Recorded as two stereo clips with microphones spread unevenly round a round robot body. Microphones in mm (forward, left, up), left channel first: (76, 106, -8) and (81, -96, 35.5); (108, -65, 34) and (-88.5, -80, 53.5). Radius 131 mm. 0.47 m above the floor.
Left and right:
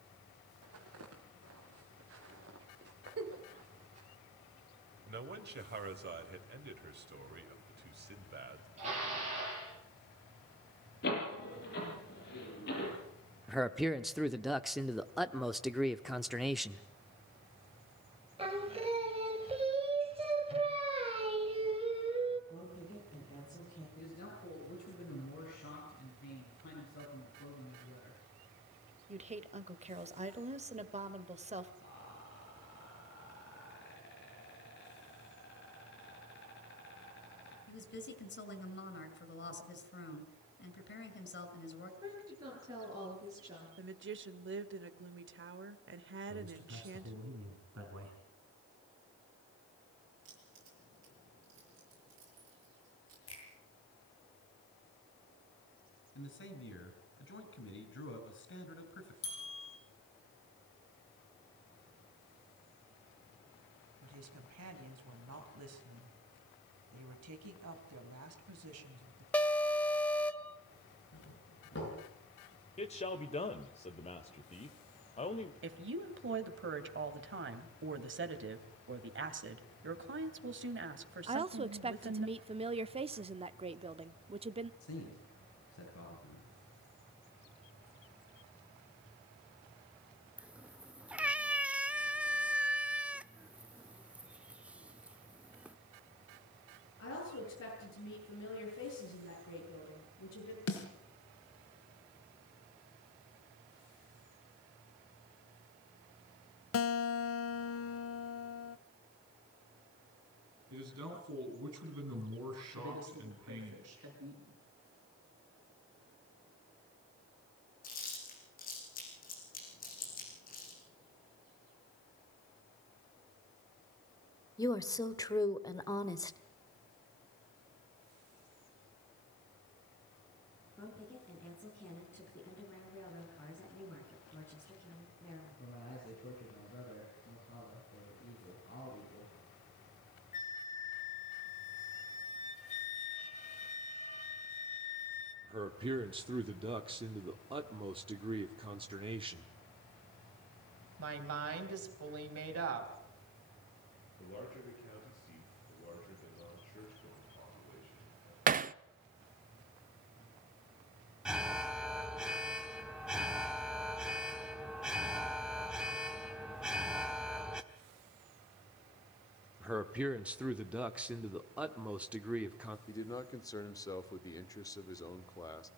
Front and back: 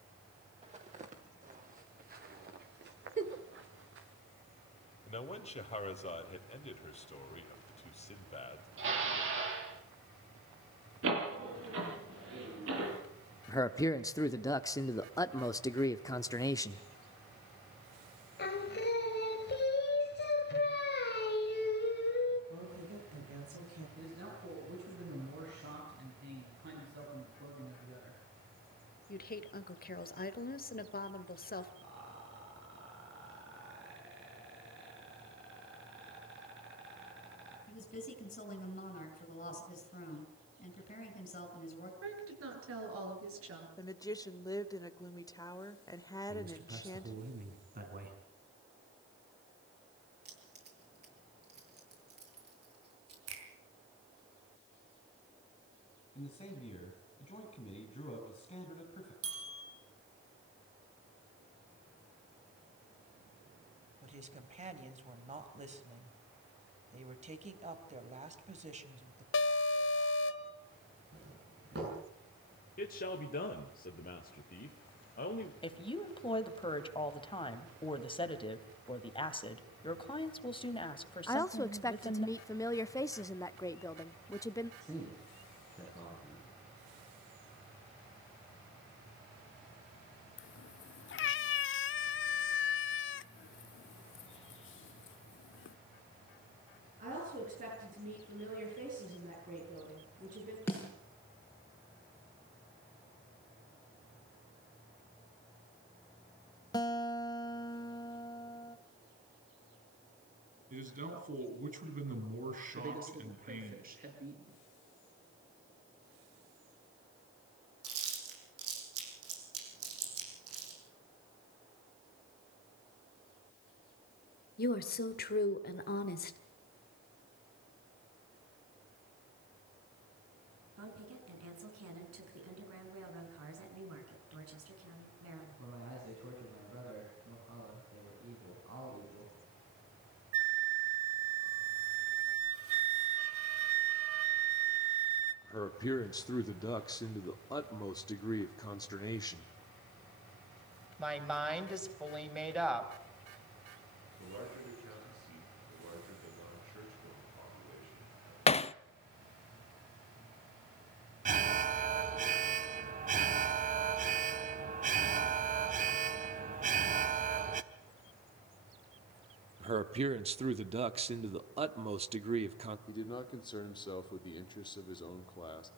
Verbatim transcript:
Now when Scheherazade had ended her story of the two Sinbads, her appearance threw the ducks into the utmost degree of consternation. I'm gonna be surprised. Well, they get the castle. It is doubtful which would have been the more shocked and pained to find himself in the clothing of the other. You'd hate Uncle Carol's idleness and abominable self. He was busy consoling the monarch for the loss of his throne and preparing himself in his work. Frank did not tell all of his charm. The magician lived in a gloomy tower and had an enchanted... that way. In the same year, the Joint Committee drew up a standard of perfect. But his companions were not listening. They were taking up their last positions with the... It shall be done, said the master thief. I only... If you employ the purge all the time, or the sedative, or the acid, your clients will soon ask for something. I also expected to meet familiar faces in that great building, which had been... Seen it, said Locke. I also expected to meet familiar faces in that great building, which had been... It is doubtful which would have been the more shocked and pained. You are so true and honest. Ron Pickett and Ansel Cannon took the Underground Railroad cars at Newmarket, Dorchester County, Maryland. For my eyes, they tortured my brother, Mulholland. They were evil, all evil. Her appearance threw the ducks into the utmost degree of consternation. My mind is fully made up. The larger the county seat, the larger the non-church-going population. Her appearance threw the ducks into the utmost degree of con- He did not concern himself with the interests of his own class.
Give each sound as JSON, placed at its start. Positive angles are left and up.
{"t": 0.6, "sound": "footsteps", "azimuth_deg": -120, "distance_m": 5.0}
{"t": 3.2, "sound": "a giggle", "azimuth_deg": -125, "distance_m": 2.5}
{"t": 5.1, "sound": "a man speaking", "azimuth_deg": -50, "distance_m": 3.5}
{"t": 8.8, "sound": "dishes clattering", "azimuth_deg": -155, "distance_m": 9.5}
{"t": 11.0, "sound": "a door slam", "azimuth_deg": 145, "distance_m": 8.0}
{"t": 13.5, "sound": "a man speaking", "azimuth_deg": 30, "distance_m": 0.9}
{"t": 18.4, "sound": "singing", "azimuth_deg": -20, "distance_m": 2.5}
{"t": 22.5, "sound": "a woman speaking", "azimuth_deg": 165, "distance_m": 8.0}
{"t": 23.9, "sound": "a man speaking", "azimuth_deg": 135, "distance_m": 5.0}
{"t": 29.1, "sound": "a woman speaking", "azimuth_deg": -30, "distance_m": 2.0}
{"t": 31.8, "sound": "a rattle", "azimuth_deg": 140, "distance_m": 9.0}
{"t": 37.7, "sound": "a woman speaking", "azimuth_deg": 65, "distance_m": 4.5}
{"t": 42.0, "sound": "a woman speaking", "azimuth_deg": -165, "distance_m": 9.0}
{"t": 43.8, "sound": "a woman speaking", "azimuth_deg": -60, "distance_m": 1.9}
{"t": 46.3, "sound": "a man speaking", "azimuth_deg": -135, "distance_m": 5.0}
{"t": 50.2, "sound": "keys jangling", "azimuth_deg": -140, "distance_m": 7.5}
{"t": 53.3, "sound": "a finger snap", "azimuth_deg": 160, "distance_m": 5.0}
{"t": 56.1, "sound": "a man speaking", "azimuth_deg": 70, "distance_m": 5.0}
{"t": 59.2, "sound": "a bell", "azimuth_deg": 145, "distance_m": 8.0}
{"t": 64.0, "sound": "a woman speaking", "azimuth_deg": -120, "distance_m": 3.5}
{"t": 69.3, "sound": "an alarm", "azimuth_deg": 10, "distance_m": 1.4}
{"t": 71.1, "sound": "a doorbell", "azimuth_deg": 135, "distance_m": 8.0}
{"t": 72.8, "sound": "a man speaking", "azimuth_deg": 45, "distance_m": 1.5}
{"t": 75.6, "sound": "a woman speaking", "azimuth_deg": -60, "distance_m": 3.0}
{"t": 81.3, "sound": "a woman speaking", "azimuth_deg": -35, "distance_m": 0.7}
{"t": 84.8, "sound": "a man speaking", "azimuth_deg": 105, "distance_m": 8.0}
{"t": 90.4, "sound": "a cat meowing", "azimuth_deg": 0, "distance_m": 0.5}
{"t": 97.0, "sound": "a woman speaking", "azimuth_deg": 125, "distance_m": 8.5}
{"t": 100.7, "sound": "a snare drum", "azimuth_deg": 85, "distance_m": 5.0}
{"t": 106.7, "sound": "a guitar", "azimuth_deg": 80, "distance_m": 0.8}
{"t": 110.7, "sound": "a man speaking", "azimuth_deg": -125, "distance_m": 7.5}
{"t": 112.8, "sound": "a woman speaking", "azimuth_deg": -130, "distance_m": 6.5}
{"t": 117.8, "sound": "chewing", "azimuth_deg": 150, "distance_m": 6.0}
{"t": 124.6, "sound": "a woman speaking", "azimuth_deg": 30, "distance_m": 1.8}
{"t": 130.8, "sound": "a woman speaking", "azimuth_deg": 170, "distance_m": 7.0}
{"t": 135.5, "sound": "a man speaking", "azimuth_deg": 145, "distance_m": 5.5}
{"t": 140.3, "sound": "a flute", "azimuth_deg": 155, "distance_m": 1.0}
{"t": 145.4, "sound": "a man speaking", "azimuth_deg": -25, "distance_m": 1.4}
{"t": 151.0, "sound": "a woman speaking", "azimuth_deg": -90, "distance_m": 3.5}
{"t": 154.2, "sound": "a man speaking", "azimuth_deg": 150, "distance_m": 9.5}
{"t": 158.5, "sound": "hammering", "azimuth_deg": -35, "distance_m": 0.6}
{"t": 161.2, "sound": "an alarm", "azimuth_deg": 165, "distance_m": 0.9}
{"t": 169.6, "sound": "a man speaking", "azimuth_deg": 165, "distance_m": 1.0}
{"t": 172.9, "sound": "a man speaking", "azimuth_deg": 50, "distance_m": 1.6}